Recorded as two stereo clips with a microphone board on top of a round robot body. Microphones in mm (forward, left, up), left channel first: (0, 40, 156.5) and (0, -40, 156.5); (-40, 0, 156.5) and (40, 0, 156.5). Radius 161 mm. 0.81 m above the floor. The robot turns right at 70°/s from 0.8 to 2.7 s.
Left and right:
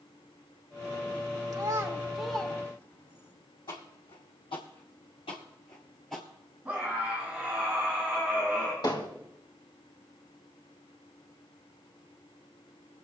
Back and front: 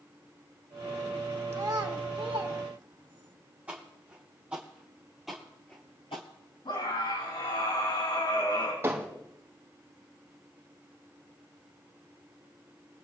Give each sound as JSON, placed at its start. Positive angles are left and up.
{"t": 1.5, "sound": "a child speaking", "azimuth_deg": -50, "distance_m": 1.7}
{"t": 3.7, "sound": "footsteps", "azimuth_deg": 75, "distance_m": 2.5}
{"t": 6.7, "sound": "a scream", "azimuth_deg": -165, "distance_m": 8.0}
{"t": 8.8, "sound": "hammering", "azimuth_deg": 65, "distance_m": 3.0}